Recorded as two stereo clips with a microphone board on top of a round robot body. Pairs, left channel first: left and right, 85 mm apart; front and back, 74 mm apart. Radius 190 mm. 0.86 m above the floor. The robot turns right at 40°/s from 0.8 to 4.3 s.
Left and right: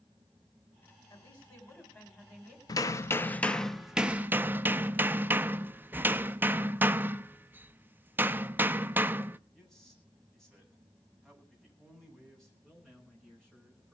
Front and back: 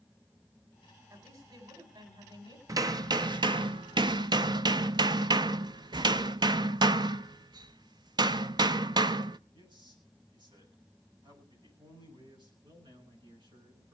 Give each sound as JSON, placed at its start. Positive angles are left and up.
{"t": 1.1, "sound": "a woman speaking", "azimuth_deg": 120, "distance_m": 5.0}
{"t": 2.7, "sound": "hammering", "azimuth_deg": 135, "distance_m": 0.6}
{"t": 9.5, "sound": "a man speaking", "azimuth_deg": 175, "distance_m": 9.5}
{"t": 12.6, "sound": "a man speaking", "azimuth_deg": 175, "distance_m": 9.5}